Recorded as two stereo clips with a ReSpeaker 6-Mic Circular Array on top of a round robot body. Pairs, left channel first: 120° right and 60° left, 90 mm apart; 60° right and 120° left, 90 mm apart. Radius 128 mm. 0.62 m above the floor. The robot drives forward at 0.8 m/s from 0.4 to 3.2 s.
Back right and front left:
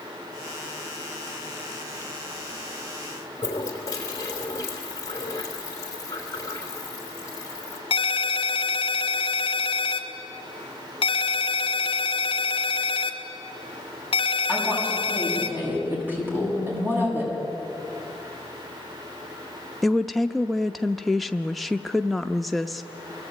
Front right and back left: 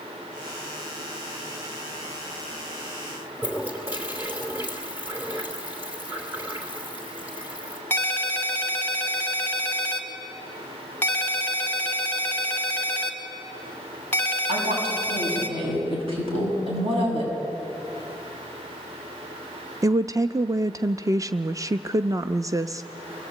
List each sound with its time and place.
3.4 s a toilet flushing: 170° right, 3 m
7.9 s a ringtone: 135° right, 1.7 m
14.5 s a woman speaking: 130° left, 7 m
19.8 s a woman speaking: 150° left, 0.6 m